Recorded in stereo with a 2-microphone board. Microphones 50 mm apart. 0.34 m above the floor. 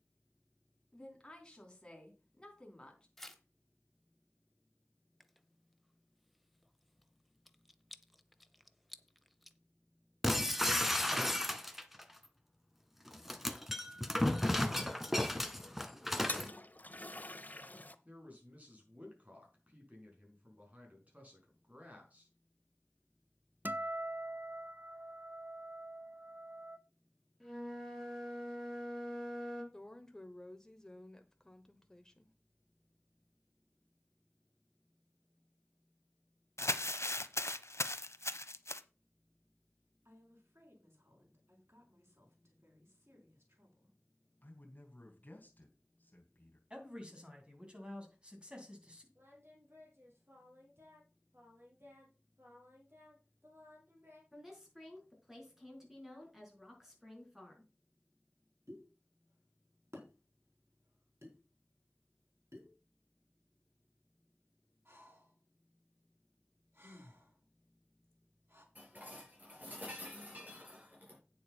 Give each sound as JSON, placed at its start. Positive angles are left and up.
{"t": 0.9, "sound": "a woman speaking", "side_deg": 15, "distance_m": 3.5}
{"t": 3.2, "sound": "tearing paper", "side_deg": 5, "distance_m": 1.2}
{"t": 5.2, "sound": "chewing", "side_deg": -5, "distance_m": 0.7}
{"t": 10.2, "sound": "breaking glass", "side_deg": -5, "distance_m": 1.0}
{"t": 16.3, "sound": "a toilet flushing", "side_deg": 35, "distance_m": 0.8}
{"t": 18.1, "sound": "a man speaking", "side_deg": -30, "distance_m": 4.5}
{"t": 23.6, "sound": "a guitar", "side_deg": -40, "distance_m": 0.5}
{"t": 27.4, "sound": "a flute", "side_deg": 0, "distance_m": 5.5}
{"t": 29.7, "sound": "a woman speaking", "side_deg": 15, "distance_m": 1.0}
{"t": 36.6, "sound": "crumpling", "side_deg": 75, "distance_m": 0.7}
{"t": 40.0, "sound": "a woman speaking", "side_deg": -65, "distance_m": 4.0}
{"t": 44.4, "sound": "a man speaking", "side_deg": 40, "distance_m": 3.5}
{"t": 46.7, "sound": "a man speaking", "side_deg": -20, "distance_m": 3.0}
{"t": 49.1, "sound": "singing", "side_deg": -50, "distance_m": 4.0}
{"t": 54.3, "sound": "a woman speaking", "side_deg": -5, "distance_m": 4.5}
{"t": 58.7, "sound": "a pop", "side_deg": -70, "distance_m": 4.5}
{"t": 64.8, "sound": "breathing", "side_deg": -60, "distance_m": 3.0}
{"t": 68.8, "sound": "dishes clattering", "side_deg": -35, "distance_m": 5.0}